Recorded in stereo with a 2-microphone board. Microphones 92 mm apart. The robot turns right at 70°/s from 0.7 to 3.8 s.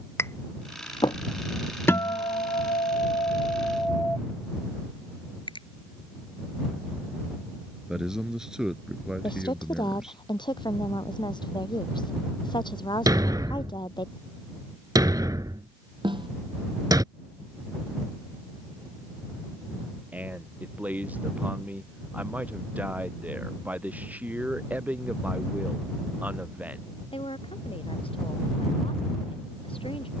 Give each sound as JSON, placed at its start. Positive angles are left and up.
{"t": 0.2, "sound": "tapping", "side_deg": 30}
{"t": 1.9, "sound": "a guitar", "azimuth_deg": 35}
{"t": 5.5, "sound": "a finger snap", "side_deg": 60}
{"t": 7.9, "sound": "a man speaking", "side_deg": -5}
{"t": 9.2, "sound": "a woman speaking", "side_deg": 55}
{"t": 13.1, "sound": "a thud", "side_deg": -45}
{"t": 16.0, "sound": "a snare drum", "side_deg": -60}
{"t": 20.1, "sound": "a man speaking", "side_deg": -15}
{"t": 27.1, "sound": "a woman speaking", "side_deg": 85}